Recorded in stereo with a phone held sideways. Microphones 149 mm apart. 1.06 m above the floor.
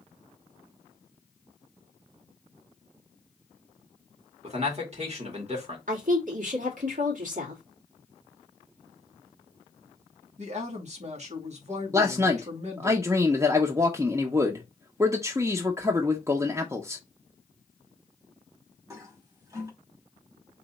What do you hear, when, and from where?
4.4 s a man speaking: 45° right (ahead or behind), 2 m
5.9 s a woman speaking: 60° right (ahead or behind), 2.5 m
10.4 s a woman speaking: 50° right (ahead or behind), 1.7 m
11.9 s a man speaking: 20° right (ahead or behind), 0.6 m
18.9 s a toilet flushing: 20° right (ahead or behind), 1.7 m